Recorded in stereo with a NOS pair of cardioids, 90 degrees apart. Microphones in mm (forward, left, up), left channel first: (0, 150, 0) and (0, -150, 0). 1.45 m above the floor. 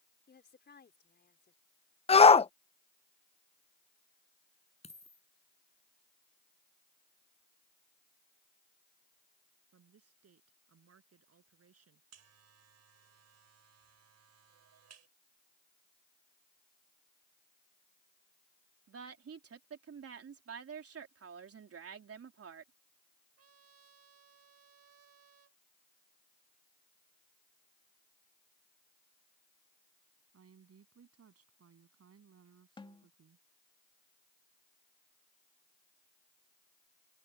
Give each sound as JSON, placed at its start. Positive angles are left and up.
{"t": 0.3, "sound": "a woman speaking", "azimuth_deg": 35}
{"t": 2.1, "sound": "a shout", "azimuth_deg": 20}
{"t": 4.8, "sound": "a dropped coin", "azimuth_deg": 20}
{"t": 9.7, "sound": "a woman speaking", "azimuth_deg": -55}
{"t": 12.1, "sound": "a buzzer", "azimuth_deg": -60}
{"t": 18.9, "sound": "a woman speaking", "azimuth_deg": -50}
{"t": 23.4, "sound": "a trumpet", "azimuth_deg": -55}
{"t": 30.3, "sound": "a woman speaking", "azimuth_deg": -50}
{"t": 32.8, "sound": "a snare drum", "azimuth_deg": 15}